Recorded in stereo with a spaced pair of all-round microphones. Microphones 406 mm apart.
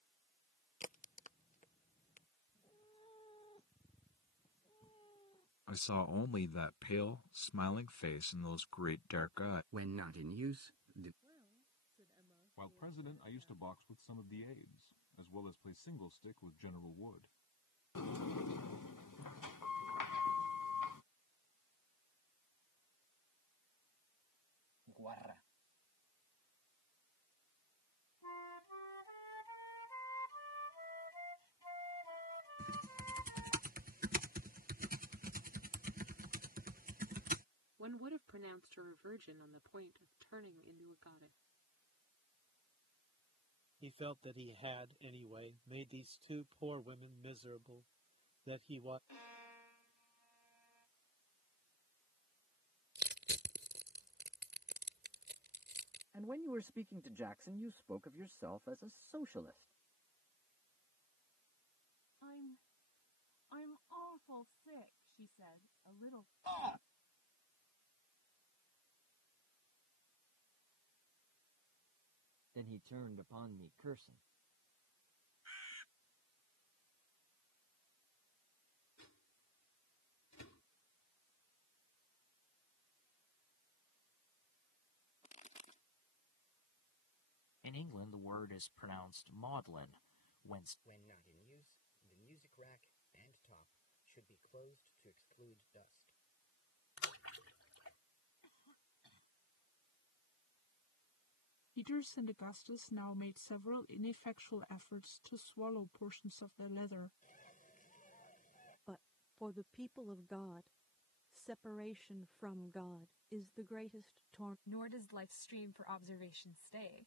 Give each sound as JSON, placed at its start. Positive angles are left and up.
{"t": 0.8, "sound": "a crack", "side_deg": 20}
{"t": 2.5, "sound": "a cat meowing", "side_deg": 15}
{"t": 5.7, "sound": "a man speaking", "side_deg": 45}
{"t": 9.7, "sound": "a man speaking", "side_deg": -40}
{"t": 11.2, "sound": "a woman speaking", "side_deg": -10}
{"t": 12.6, "sound": "a man speaking", "side_deg": 65}
{"t": 17.9, "sound": "a sliding door", "side_deg": 50}
{"t": 24.9, "sound": "a man speaking", "side_deg": -70}
{"t": 28.2, "sound": "a flute", "side_deg": 75}
{"t": 32.6, "sound": "typing on a keyboard", "side_deg": -20}
{"t": 37.8, "sound": "a woman speaking", "side_deg": -35}
{"t": 43.8, "sound": "a man speaking", "side_deg": -15}
{"t": 49.1, "sound": "a violin", "side_deg": 75}
{"t": 53.0, "sound": "crushing", "side_deg": -25}
{"t": 56.1, "sound": "a man speaking", "side_deg": -5}
{"t": 62.2, "sound": "a woman speaking", "side_deg": 75}
{"t": 66.5, "sound": "a shout", "side_deg": 85}
{"t": 72.5, "sound": "a man speaking", "side_deg": -55}
{"t": 75.5, "sound": "a bird", "side_deg": -40}
{"t": 79.0, "sound": "a microwave", "side_deg": 40}
{"t": 85.2, "sound": "a pop", "side_deg": 15}
{"t": 87.6, "sound": "a man speaking", "side_deg": 55}
{"t": 90.8, "sound": "a man speaking", "side_deg": 20}
{"t": 97.0, "sound": "a splash", "side_deg": 35}
{"t": 98.4, "sound": "a cough", "side_deg": 75}
{"t": 101.8, "sound": "a woman speaking", "side_deg": 50}
{"t": 107.2, "sound": "a bird", "side_deg": 20}
{"t": 108.9, "sound": "a woman speaking", "side_deg": 0}
{"t": 114.7, "sound": "a woman speaking", "side_deg": 65}